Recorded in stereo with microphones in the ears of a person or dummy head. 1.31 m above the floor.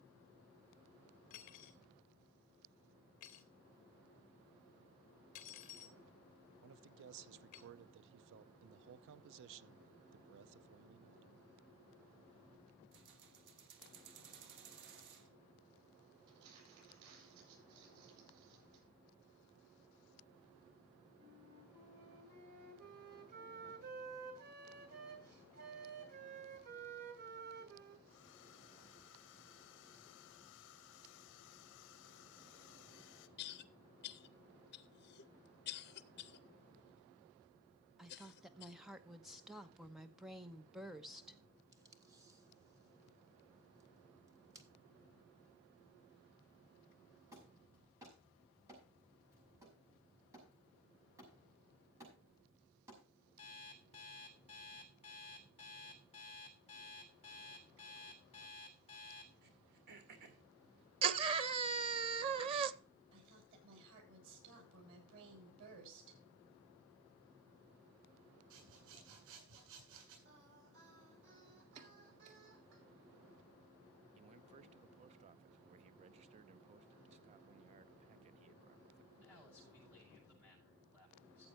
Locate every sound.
1.3 s cutlery clinking: 45° left (ahead or behind), 1.3 m
6.6 s a man speaking: 70° right (ahead or behind), 0.6 m
12.9 s keys jangling: 60° right (ahead or behind), 1.4 m
16.3 s crumpling: 75° right (ahead or behind), 7.5 m
21.2 s a flute: 55° right (ahead or behind), 2.5 m
28.1 s a hair dryer: 70° left (ahead or behind), 0.9 m
33.4 s a cough: 45° left (ahead or behind), 0.7 m
38.0 s a woman speaking: 5° right (ahead or behind), 1.0 m
41.7 s tape being pulled: 20° right (ahead or behind), 0.7 m
47.3 s hammering: 15° right (ahead or behind), 6.5 m
53.4 s an alarm clock: 30° left (ahead or behind), 2.5 m
59.4 s throat clearing: 60° right (ahead or behind), 2 m
61.0 s a scream: 30° right (ahead or behind), 0.9 m
63.1 s a woman speaking: 65° right (ahead or behind), 7 m
68.5 s sawing: 75° right (ahead or behind), 8 m
70.2 s singing: 65° right (ahead or behind), 4.5 m
71.8 s a pop: 40° right (ahead or behind), 2 m
74.2 s a man speaking: 35° right (ahead or behind), 0.6 m
79.1 s a man speaking: 15° right (ahead or behind), 7.5 m